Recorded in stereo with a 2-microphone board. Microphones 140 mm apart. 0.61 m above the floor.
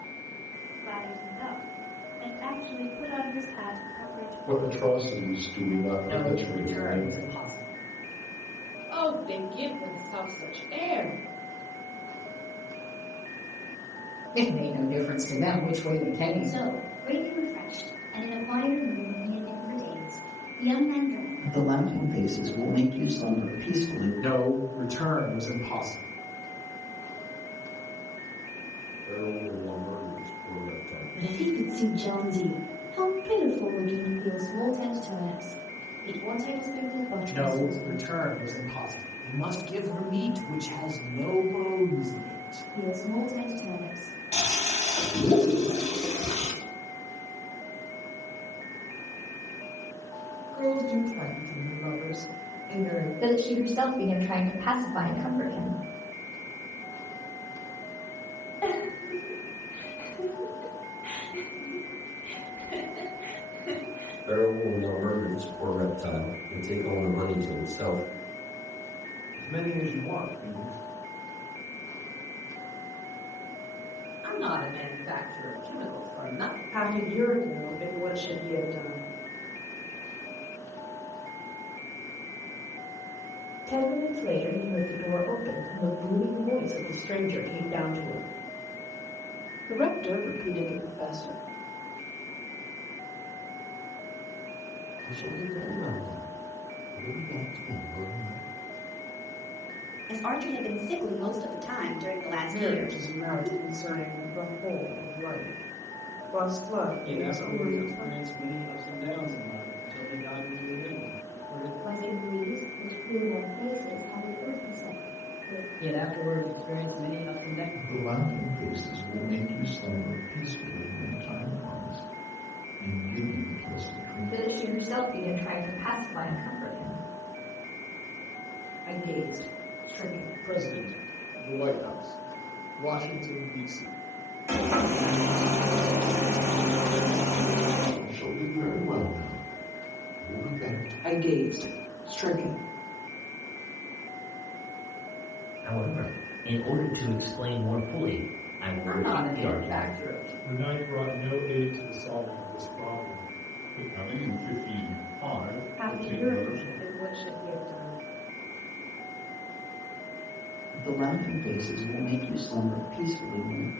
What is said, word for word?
sizing up and actually put on his hat coverage. What atrocities do we not perpetrate? No, sure, it's impossible. Oh, they give themselves such air. It made no difference to them which way they came. So, greatly refreshed and in a quieter mood than he had been for days, the young man drank. The laughing faces will make you slumber peacefully. No return was impossible. But if he could see Jonesy, how pitiful looking those small-tent turnips. Eat one tablespoonful of butter. No return was impossible. You must give her meat which has no bones in it. Your small-tent turnips. Girls do try to be lovers, ignorant that she herself began trying to pacify and comfort him. Pharaoh will not murder this poor reptile and take all the money to himself. As many as you want, Eve. I'm not a manufacturer of chemicals for nothing. Half a year ago, it what should he have done? Ten minutes later, he heard the door open, and the booming voice of the stranger came down to him. The rector, repeated the professor. I shall be very well now. I will be back to bed tomorrow. As Archie had been sickly most of the time during the last year. Marriage is a matter concerning the whole of life. God's flood is only experienced many ups and downs in life until they got into the middle. But they breathed, which flew on faces, how the earth was up. Yet afterward experienced many ups and downs. The laughing faces will make you slumber peacefully when time comes, and give you the pleasant dream. That she herself began trying to pacify and comfort him. I gazed, stricken. President of the White House, Washington, D C I shall be very well now. We'll be back. I gazed, stricken. However, in order to explain more fully, I will repeat the argument. The night brought no aid to the solving of this problem. Coming in fifteen oh five, half a year ago, what should he have done? The laughing faces will make you slumber peacefully when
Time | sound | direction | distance
0.8 | a woman speaking | 5° left (ahead or behind) | 1.1 m
4.5 | a man speaking | 5° left (ahead or behind) | 0.9 m
6.0 | a man speaking | 15° left (ahead or behind) | 0.9 m
8.9 | a woman speaking | 40° right (ahead or behind) | 0.7 m
14.3 | a woman speaking | 25° left (ahead or behind) | 1.0 m
16.4 | a woman speaking | 35° right (ahead or behind) | 1.9 m
21.4 | a man speaking | 65° right (ahead or behind) | 1.8 m
24.2 | a man speaking | 25° left (ahead or behind) | 0.9 m
29.1 | a man speaking | 50° right (ahead or behind) | 1.8 m
31.1 | a woman speaking | 45° right (ahead or behind) | 1.0 m
34.2 | a woman speaking | 60° right (ahead or behind) | 1.6 m
37.3 | a man speaking | 10° left (ahead or behind) | 1.1 m
39.2 | a man speaking | centre (ahead or behind) | 0.7 m
42.7 | a woman speaking | 30° right (ahead or behind) | 1.8 m
44.3 | a toilet flushing | 55° left (ahead or behind) | 0.7 m
50.5 | a woman speaking | 40° right (ahead or behind) | 1.9 m
53.2 | a woman speaking | 30° right (ahead or behind) | 1.2 m
58.6 | a giggle | 10° left (ahead or behind) | 0.7 m
64.3 | a man speaking | 45° right (ahead or behind) | 1.9 m
69.4 | a man speaking | 20° left (ahead or behind) | 1.1 m
74.2 | a woman speaking | 35° right (ahead or behind) | 1.9 m
76.7 | a woman speaking | 5° right (ahead or behind) | 1.0 m
83.7 | a woman speaking | 25° left (ahead or behind) | 0.9 m
89.7 | a woman speaking | 15° right (ahead or behind) | 0.9 m
95.0 | a man speaking | 40° right (ahead or behind) | 1.6 m
100.1 | a woman speaking | centre (ahead or behind) | 0.7 m
102.5 | a woman speaking | 30° right (ahead or behind) | 1.1 m
107.0 | a man speaking | 5° right (ahead or behind) | 1.2 m
111.8 | a woman speaking | 35° right (ahead or behind) | 0.9 m
115.8 | a man speaking | 10° left (ahead or behind) | 0.5 m
117.8 | a man speaking | 5° left (ahead or behind) | 0.9 m
124.3 | a woman speaking | 10° left (ahead or behind) | 0.9 m
128.9 | a woman speaking | 10° left (ahead or behind) | 0.9 m
130.3 | a man speaking | 25° left (ahead or behind) | 0.6 m
134.5 | a hair dryer | 20° right (ahead or behind) | 0.8 m
138.0 | a man speaking | 5° right (ahead or behind) | 1.2 m
141.0 | a woman speaking | 40° right (ahead or behind) | 1.1 m
145.6 | a man speaking | 15° left (ahead or behind) | 0.7 m
148.9 | a woman speaking | 15° right (ahead or behind) | 0.9 m
150.4 | a man speaking | 35° right (ahead or behind) | 1.0 m
153.9 | a man speaking | 55° right (ahead or behind) | 1.8 m
155.8 | a woman speaking | 10° right (ahead or behind) | 0.5 m
160.7 | a man speaking | 5° left (ahead or behind) | 0.8 m